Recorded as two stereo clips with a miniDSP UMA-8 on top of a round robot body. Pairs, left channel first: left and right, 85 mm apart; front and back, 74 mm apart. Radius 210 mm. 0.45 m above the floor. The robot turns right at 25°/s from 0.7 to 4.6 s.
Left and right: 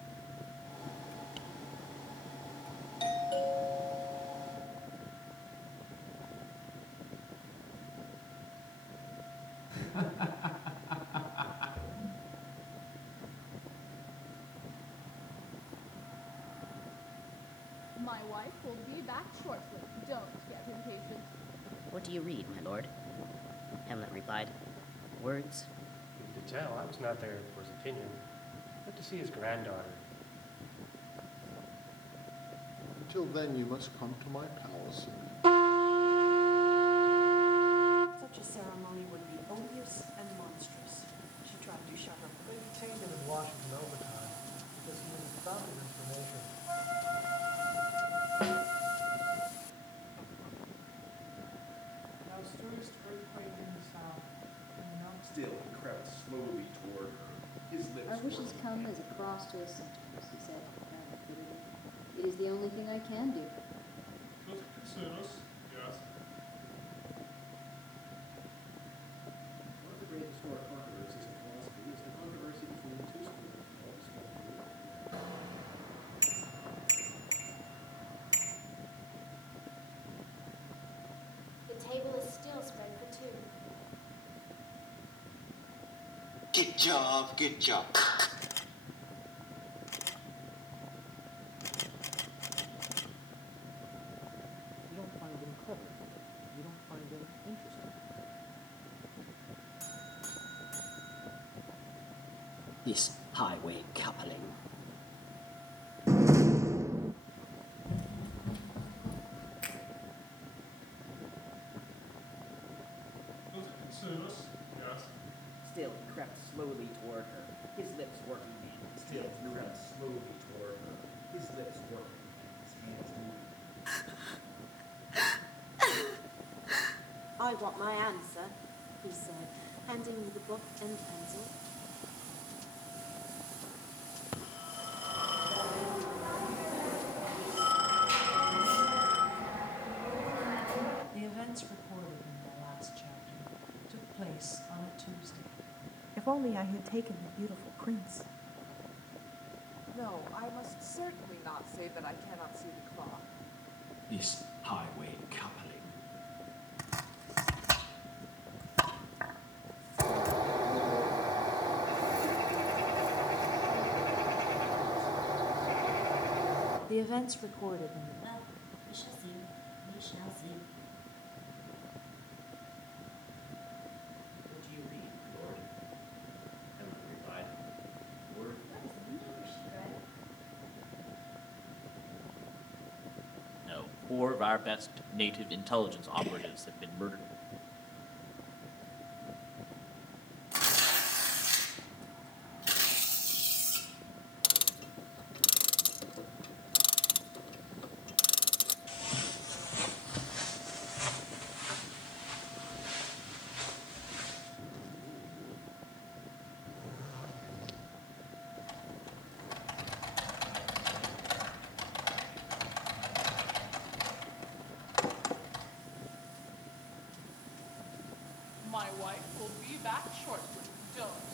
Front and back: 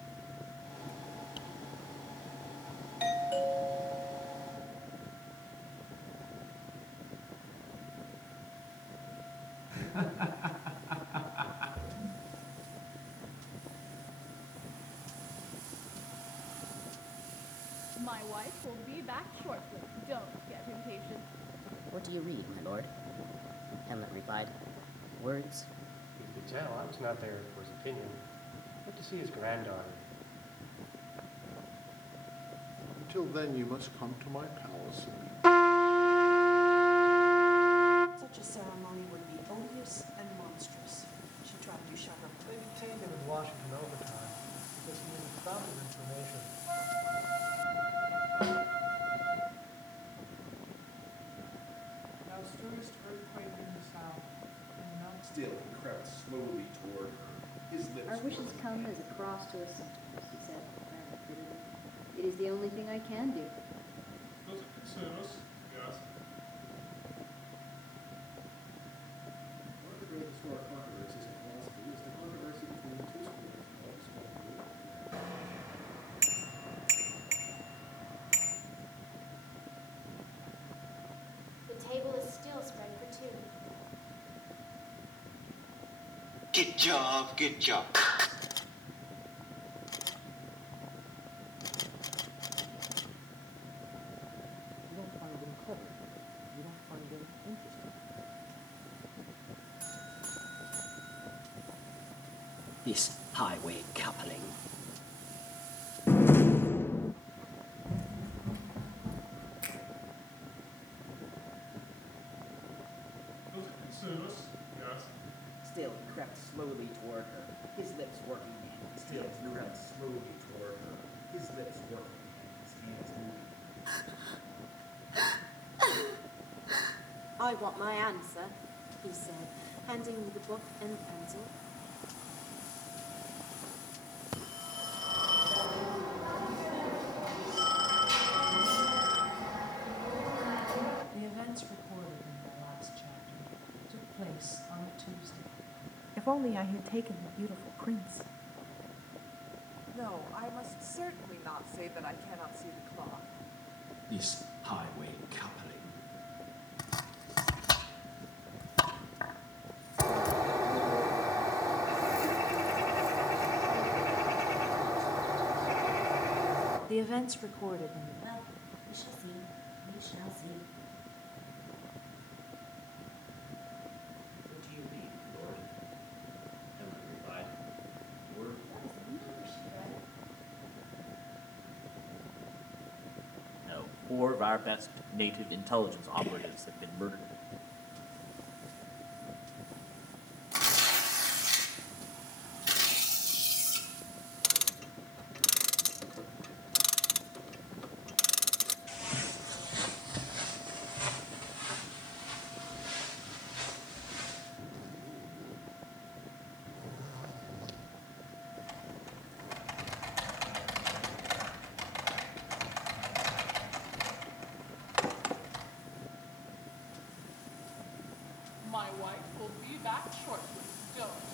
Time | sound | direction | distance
1.4 | tapping | 5° left | 1.5 m
3.0 | a doorbell | 110° left | 6 m
9.7 | laughter | 130° left | 6 m
11.8 | a splash | 175° right | 0.6 m
18.0 | a woman speaking | 125° left | 1.2 m
21.9 | a man speaking | 170° left | 1.0 m
26.2 | a man speaking | straight behind | 3 m
33.0 | a man speaking | 120° left | 2.5 m
35.4 | a trumpet | 100° right | 0.6 m
38.2 | a woman speaking | 160° right | 3.5 m
42.4 | a man speaking | 145° right | 4 m
46.7 | a flute | 155° right | 4 m
48.4 | a snare drum | 170° right | 2.5 m
52.3 | a woman speaking | 140° right | 5 m
55.2 | a man speaking | 165° right | 7.5 m
58.1 | a woman speaking | 115° left | 1.8 m
64.5 | a man speaking | 175° left | 9.5 m
69.8 | a man speaking | 170° right | 8 m
75.1 | a bicycle bell | 130° right | 3 m
81.7 | a woman speaking | 135° left | 5 m
86.5 | singing | 105° left | 1.8 m
88.4 | a camera shutter | 30° left | 0.9 m
94.9 | a man speaking | 175° right | 1.6 m
99.8 | a buzzer | straight behind | 8.5 m
102.8 | a man speaking | 80° left | 1.2 m
106.1 | a door slam | 50° right | 0.6 m
107.8 | running footsteps | 115° left | 0.7 m
109.6 | a finger snap | 165° left | 3.5 m
113.5 | a man speaking | 135° left | 8 m
115.6 | a man speaking | 160° right | 2.5 m
119.0 | a man speaking | 135° right | 7.5 m
123.9 | crying | straight behind | 1.4 m
127.4 | a woman speaking | 145° right | 2.5 m
134.3 | a phone ringing | 155° right | 2.5 m
141.1 | a woman speaking | 175° left | 4.5 m
146.2 | a woman speaking | 135° right | 1.2 m
149.9 | a woman speaking | 130° left | 2 m
154.1 | a man speaking | 160° left | 5 m
156.8 | chopping | 30° right | 0.6 m
160.0 | a bird | 135° right | 2.0 m
166.9 | a woman speaking | 85° left | 1.7 m
168.2 | a woman speaking | 130° left | 8 m
174.5 | a man speaking | 160° left | 9.5 m
178.7 | a woman speaking | 170° right | 8.5 m
183.7 | a man speaking | straight behind | 1.6 m
186.2 | a gunshot | 15° right | 1.2 m
190.5 | tearing paper | 150° right | 4 m
194.4 | ticking | 80° left | 0.6 m
198.9 | footsteps | 85° left | 0.9 m
204.6 | a zipper | 170° left | 1.8 m
208.6 | typing on a keyboard | 135° left | 3.5 m
215.0 | a crack | 115° left | 1.2 m
218.6 | a woman speaking | 175° right | 4 m